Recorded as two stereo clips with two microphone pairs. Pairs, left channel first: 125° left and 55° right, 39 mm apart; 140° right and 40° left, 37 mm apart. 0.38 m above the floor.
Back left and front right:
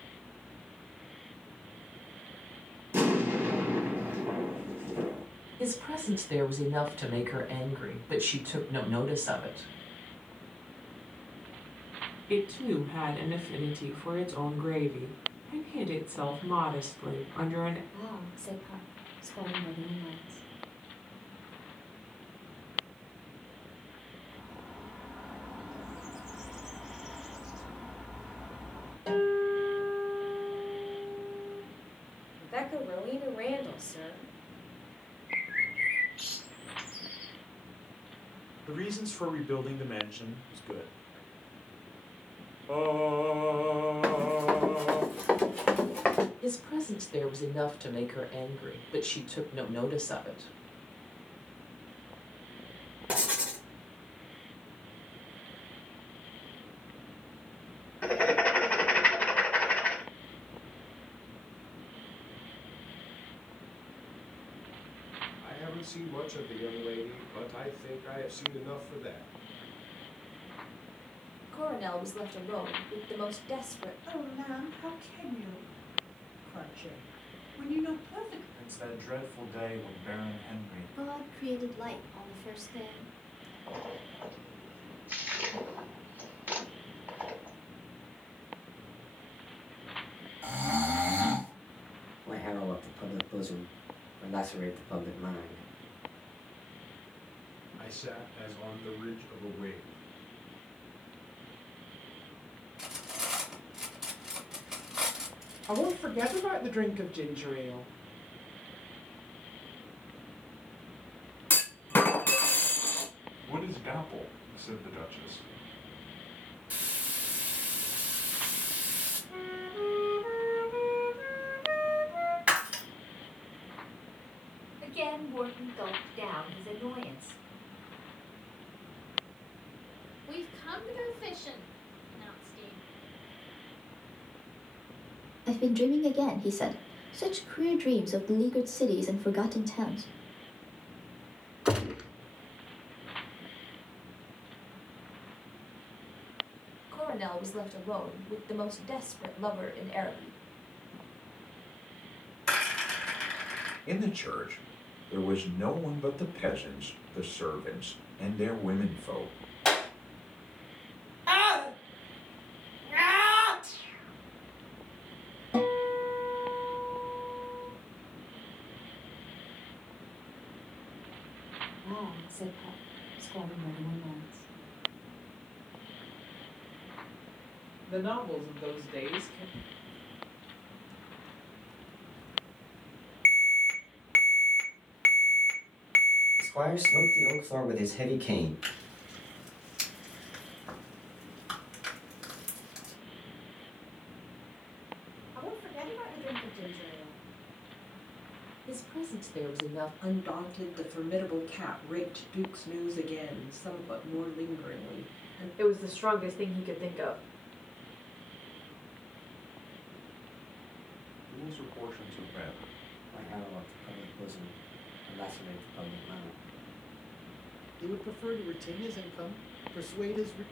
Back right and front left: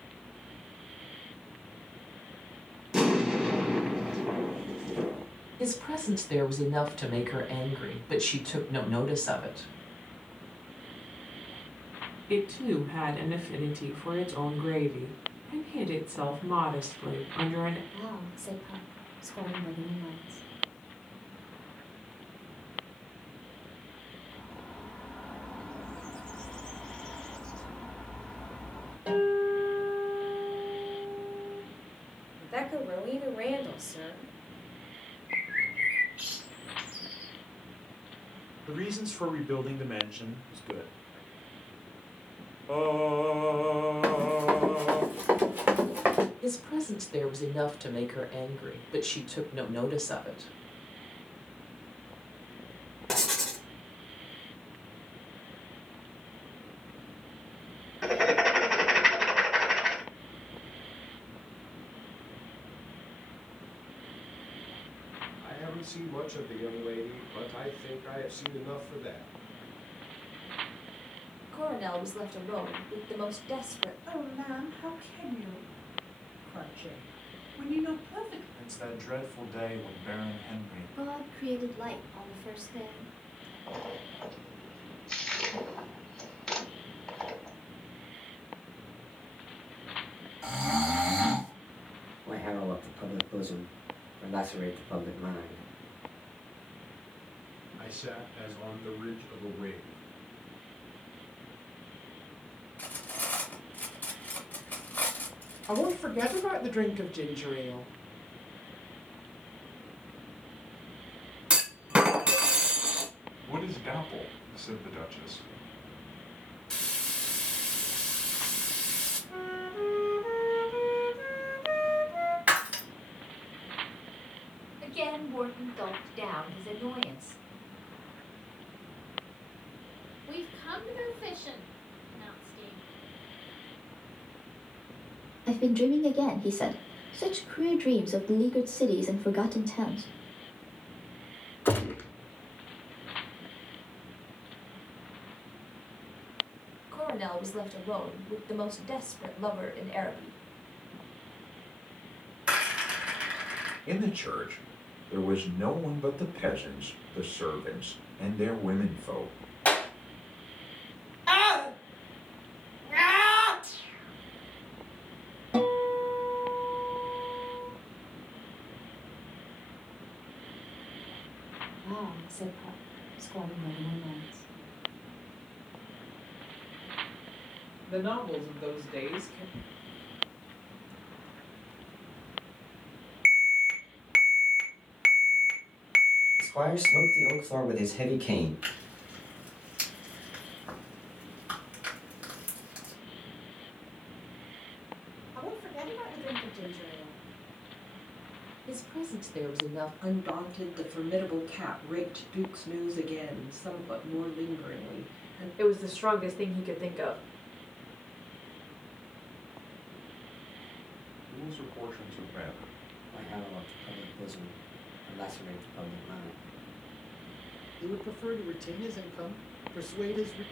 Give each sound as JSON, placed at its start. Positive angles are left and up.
{"t": 2.9, "sound": "an explosion", "azimuth_deg": -35, "distance_m": 1.0}
{"t": 5.6, "sound": "a woman speaking", "azimuth_deg": -50, "distance_m": 1.9}
{"t": 12.3, "sound": "a woman speaking", "azimuth_deg": 0, "distance_m": 2.5}
{"t": 17.9, "sound": "a woman speaking", "azimuth_deg": 110, "distance_m": 0.9}
{"t": 24.3, "sound": "a bird", "azimuth_deg": -120, "distance_m": 0.8}
{"t": 29.1, "sound": "a guitar", "azimuth_deg": 25, "distance_m": 1.9}
{"t": 32.4, "sound": "a woman speaking", "azimuth_deg": 115, "distance_m": 0.9}
{"t": 35.3, "sound": "a bird", "azimuth_deg": 20, "distance_m": 2.0}
{"t": 38.7, "sound": "a man speaking", "azimuth_deg": 60, "distance_m": 0.8}
{"t": 42.7, "sound": "singing", "azimuth_deg": -60, "distance_m": 0.5}
{"t": 44.0, "sound": "running footsteps", "azimuth_deg": 10, "distance_m": 1.6}
{"t": 46.4, "sound": "a woman speaking", "azimuth_deg": 155, "distance_m": 0.8}
{"t": 53.1, "sound": "writing", "azimuth_deg": -60, "distance_m": 0.8}
{"t": 58.0, "sound": "writing", "azimuth_deg": 115, "distance_m": 0.9}
{"t": 65.4, "sound": "a man speaking", "azimuth_deg": 180, "distance_m": 1.2}
{"t": 71.5, "sound": "a woman speaking", "azimuth_deg": 50, "distance_m": 0.9}
{"t": 74.1, "sound": "a woman speaking", "azimuth_deg": 10, "distance_m": 2.5}
{"t": 78.5, "sound": "a man speaking", "azimuth_deg": -55, "distance_m": 2.0}
{"t": 81.0, "sound": "a woman speaking", "azimuth_deg": 20, "distance_m": 1.0}
{"t": 83.7, "sound": "a splash", "azimuth_deg": -60, "distance_m": 2.0}
{"t": 90.4, "sound": "snoring", "azimuth_deg": -35, "distance_m": 1.5}
{"t": 92.3, "sound": "a man speaking", "azimuth_deg": 50, "distance_m": 1.3}
{"t": 97.8, "sound": "a man speaking", "azimuth_deg": 65, "distance_m": 2.0}
{"t": 102.8, "sound": "cutlery clinking", "azimuth_deg": -130, "distance_m": 0.7}
{"t": 105.7, "sound": "a woman speaking", "azimuth_deg": -65, "distance_m": 0.9}
{"t": 111.5, "sound": "a clunk", "azimuth_deg": 95, "distance_m": 0.7}
{"t": 113.5, "sound": "a man speaking", "azimuth_deg": -60, "distance_m": 2.0}
{"t": 116.7, "sound": "frying", "azimuth_deg": -75, "distance_m": 0.9}
{"t": 119.3, "sound": "a flute", "azimuth_deg": -70, "distance_m": 1.3}
{"t": 122.5, "sound": "breaking glass", "azimuth_deg": -5, "distance_m": 2.0}
{"t": 124.8, "sound": "a woman speaking", "azimuth_deg": -35, "distance_m": 1.9}
{"t": 130.3, "sound": "a woman speaking", "azimuth_deg": 35, "distance_m": 1.4}
{"t": 135.5, "sound": "a woman speaking", "azimuth_deg": -155, "distance_m": 0.9}
{"t": 141.7, "sound": "a gunshot", "azimuth_deg": -125, "distance_m": 0.7}
{"t": 146.9, "sound": "a woman speaking", "azimuth_deg": 170, "distance_m": 0.9}
{"t": 152.5, "sound": "a rattle", "azimuth_deg": 55, "distance_m": 1.4}
{"t": 153.9, "sound": "a man speaking", "azimuth_deg": 40, "distance_m": 1.4}
{"t": 159.7, "sound": "a clap", "azimuth_deg": -160, "distance_m": 1.0}
{"t": 161.3, "sound": "a scream", "azimuth_deg": -70, "distance_m": 1.9}
{"t": 163.6, "sound": "a whoosh", "azimuth_deg": 5, "distance_m": 1.8}
{"t": 165.5, "sound": "a guitar", "azimuth_deg": -15, "distance_m": 1.3}
{"t": 171.8, "sound": "a woman speaking", "azimuth_deg": -65, "distance_m": 1.8}
{"t": 177.9, "sound": "a woman speaking", "azimuth_deg": -5, "distance_m": 1.8}
{"t": 179.5, "sound": "tearing paper", "azimuth_deg": 25, "distance_m": 0.6}
{"t": 183.2, "sound": "an alarm", "azimuth_deg": 105, "distance_m": 0.5}
{"t": 186.4, "sound": "a man speaking", "azimuth_deg": -85, "distance_m": 1.8}
{"t": 188.6, "sound": "tearing paper", "azimuth_deg": 15, "distance_m": 1.6}
{"t": 195.3, "sound": "a woman speaking", "azimuth_deg": -50, "distance_m": 1.7}
{"t": 198.7, "sound": "a woman speaking", "azimuth_deg": 60, "distance_m": 1.1}
{"t": 200.0, "sound": "a woman speaking", "azimuth_deg": 75, "distance_m": 1.5}
{"t": 205.6, "sound": "a woman speaking", "azimuth_deg": -40, "distance_m": 1.0}
{"t": 211.3, "sound": "a man speaking", "azimuth_deg": 25, "distance_m": 1.6}
{"t": 213.1, "sound": "a man speaking", "azimuth_deg": -45, "distance_m": 1.5}
{"t": 217.8, "sound": "a man speaking", "azimuth_deg": -165, "distance_m": 0.8}